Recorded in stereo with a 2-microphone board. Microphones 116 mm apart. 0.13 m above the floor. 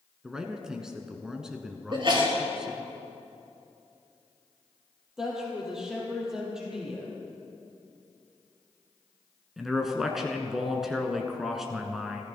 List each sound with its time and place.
0.2 s a man speaking: 5° right (ahead or behind), 1.1 m
1.9 s a sneeze: 45° right (ahead or behind), 3 m
5.2 s a woman speaking: 5° right (ahead or behind), 3.5 m
9.6 s a man speaking: 5° right (ahead or behind), 1.2 m